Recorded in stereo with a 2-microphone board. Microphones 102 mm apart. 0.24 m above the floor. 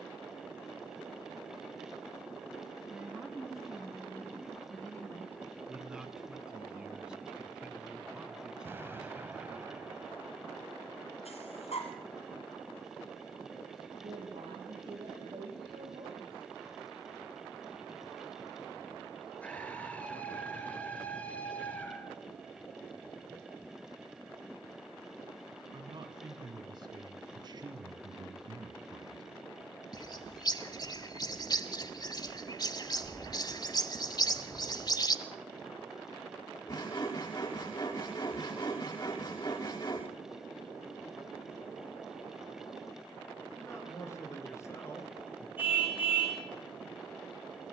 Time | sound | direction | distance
2.9 | a woman speaking | 10° right (ahead or behind) | 2.5 m
5.7 | a man speaking | 10° right (ahead or behind) | 1.9 m
8.7 | an explosion | 25° right (ahead or behind) | 1.0 m
11.2 | breathing | 85° left | 2 m
14.0 | a woman speaking | 60° right (ahead or behind) | 7.5 m
19.4 | a scream | 15° left (ahead or behind) | 3.5 m
25.7 | a man speaking | 50° right (ahead or behind) | 1.5 m
27.4 | a man speaking | 45° right (ahead or behind) | 2 m
29.9 | a bird | 40° left (ahead or behind) | 1.1 m
36.7 | sawing | 40° left (ahead or behind) | 5.5 m
43.6 | a man speaking | 30° left (ahead or behind) | 3.5 m
45.6 | a car horn | 15° right (ahead or behind) | 9 m